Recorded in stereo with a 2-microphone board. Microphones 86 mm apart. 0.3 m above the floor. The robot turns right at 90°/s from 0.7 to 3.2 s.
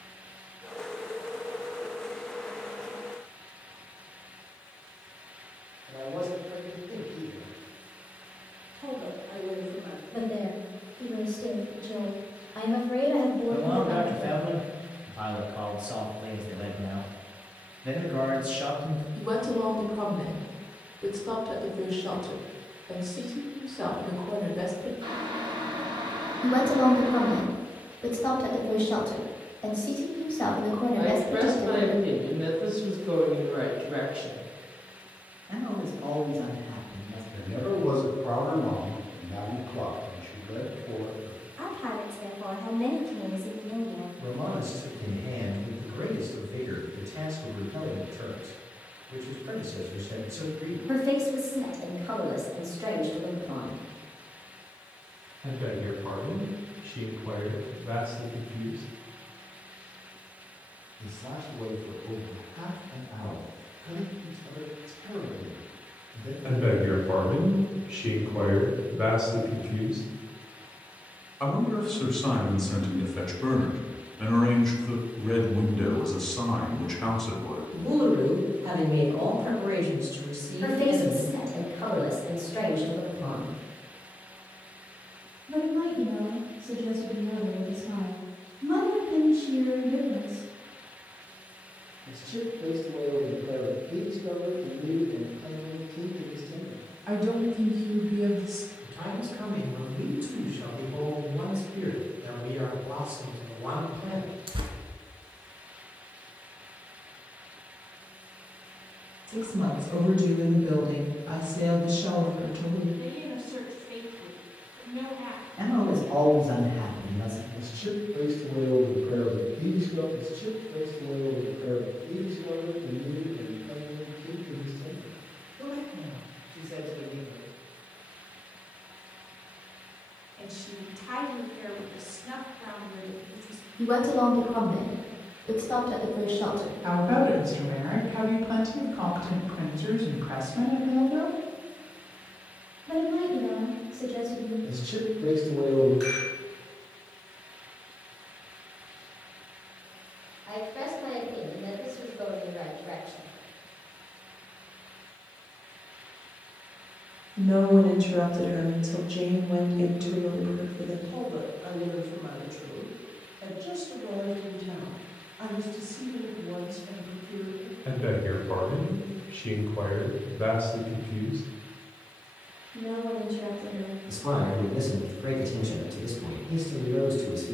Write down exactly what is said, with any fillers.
And I wasn't ready to think either. Talbot, I waited for my... But there, Peter stared at Joel. I am afraid I have bored you. Come on, Doctor Feldman, Violet called softly as they led him out. Then the guards shoved him. He went along the promenade, but stopped at the first shelter, and seated himself in the corner desperately. He went along the promenade, but stopped at the first shelter, and seated himself in the corner desperately. I expressed my opinion that this was going in the right direction. Al is always unhappy. There never was a prouder mom than Maggie Clark when she read forth. Our pirates, therefore, had many kings in the Indian. Romanus took in hand with the greatest of vigor the task of repelling the Turks, which his predecessors had so grieved. Her face was set and colorless and strange to look upon. I beg your pardon, she inquired, vastly confused. We sat away for over half an hour, cutting each other terribly. I beg your pardon, she inquired, vastly confused. I wonder if Sir Simon sent him to fetch Bernard, and arranged the red window as a sign which house it was. Boolaroo, having made all preparations to receive... Her face was set and colorless and strange to look upon. But it might, you know, suggested the mother with a smile. Might have been sheer indifference. As Chip placed away over the claret, he discovered the lead and plainly key to his temper. I don't think he would be of this. The time is coming when we too shall behold one spirit, that we are blossoms of one planet. Six months overdue in the building, I sailed the Shelfer to leave. They gave a search faithfully, but no act. Emma was always unhappy, wasn't he? As Chip raced away over the prairie, he discovered, as Chip raced away over the prairie, he discovered the new and plainly key to his temper. Go ahead now, she said to the weaver. And she tied her hair with a snuff brown ribbon, which was... He went along the promenade, but stopped at the first shelter. How about it, Mister Merrick? Have you plenty of competent printers and pressmen at Millville? But it might, you know, suggested he. As Chip raced away over... I expressed my opinion that this was going in the right direction. No one interrupted her until Jane went in to remember her for the Talbot I learned from my betrothed had just arrived in town. I was to see her at once and procure her. I beg your pardon, she inquired, vastly confused. No one interrupted her. The squire, who listened with great attention to this point, hastily rose to his feet.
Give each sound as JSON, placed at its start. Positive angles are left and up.
{"t": 5.9, "sound": "a man speaking", "side_deg": -40, "distance_m": 1.5}
{"t": 8.8, "sound": "a woman speaking", "side_deg": -35, "distance_m": 1.1}
{"t": 10.1, "sound": "a woman speaking", "side_deg": 20, "distance_m": 0.9}
{"t": 13.5, "sound": "a man speaking", "side_deg": -15, "distance_m": 1.3}
{"t": 19.1, "sound": "a woman speaking", "side_deg": -5, "distance_m": 1.0}
{"t": 25.0, "sound": "boiling", "side_deg": -60, "distance_m": 0.6}
{"t": 26.4, "sound": "a woman speaking", "side_deg": 20, "distance_m": 1.2}
{"t": 31.0, "sound": "a woman speaking", "side_deg": -15, "distance_m": 1.2}
{"t": 35.5, "sound": "a man speaking", "side_deg": -30, "distance_m": 1.0}
{"t": 37.3, "sound": "a man speaking", "side_deg": 20, "distance_m": 1.2}
{"t": 41.6, "sound": "a woman speaking", "side_deg": 5, "distance_m": 1.1}
{"t": 44.2, "sound": "a man speaking", "side_deg": -35, "distance_m": 1.7}
{"t": 50.9, "sound": "a woman speaking", "side_deg": -40, "distance_m": 1.2}
{"t": 55.4, "sound": "a man speaking", "side_deg": -20, "distance_m": 1.8}
{"t": 61.0, "sound": "a man speaking", "side_deg": -40, "distance_m": 1.8}
{"t": 66.4, "sound": "a man speaking", "side_deg": -10, "distance_m": 1.4}
{"t": 71.4, "sound": "a man speaking", "side_deg": 5, "distance_m": 0.9}
{"t": 77.7, "sound": "a woman speaking", "side_deg": -40, "distance_m": 1.6}
{"t": 80.6, "sound": "a woman speaking", "side_deg": 20, "distance_m": 1.2}
{"t": 85.5, "sound": "a woman speaking", "side_deg": -35, "distance_m": 1.8}
{"t": 92.1, "sound": "a man speaking", "side_deg": -50, "distance_m": 1.5}
{"t": 97.1, "sound": "a woman speaking", "side_deg": 0, "distance_m": 1.4}
{"t": 98.8, "sound": "a man speaking", "side_deg": -15, "distance_m": 1.7}
{"t": 104.5, "sound": "tearing paper", "side_deg": -75, "distance_m": 0.5}
{"t": 109.3, "sound": "a woman speaking", "side_deg": -20, "distance_m": 1.7}
{"t": 113.0, "sound": "a woman speaking", "side_deg": -15, "distance_m": 1.9}
{"t": 115.6, "sound": "a man speaking", "side_deg": -25, "distance_m": 1.5}
{"t": 117.5, "sound": "a man speaking", "side_deg": -35, "distance_m": 1.9}
{"t": 120.1, "sound": "a man speaking", "side_deg": -25, "distance_m": 1.8}
{"t": 125.6, "sound": "a man speaking", "side_deg": -10, "distance_m": 1.3}
{"t": 130.4, "sound": "a woman speaking", "side_deg": -5, "distance_m": 1.0}
{"t": 133.8, "sound": "a woman speaking", "side_deg": 15, "distance_m": 1.0}
{"t": 136.8, "sound": "a woman speaking", "side_deg": -40, "distance_m": 1.3}
{"t": 142.9, "sound": "a woman speaking", "side_deg": -10, "distance_m": 1.5}
{"t": 144.6, "sound": "a man speaking", "side_deg": 0, "distance_m": 1.5}
{"t": 146.0, "sound": "a rattle", "side_deg": 0, "distance_m": 1.9}
{"t": 150.5, "sound": "a woman speaking", "side_deg": -20, "distance_m": 1.3}
{"t": 157.4, "sound": "a woman speaking", "side_deg": -10, "distance_m": 1.3}
{"t": 161.0, "sound": "a woman speaking", "side_deg": -40, "distance_m": 1.6}
{"t": 167.8, "sound": "a man speaking", "side_deg": 20, "distance_m": 0.9}
{"t": 172.7, "sound": "a woman speaking", "side_deg": -15, "distance_m": 1.2}
{"t": 174.1, "sound": "a man speaking", "side_deg": -40, "distance_m": 1.8}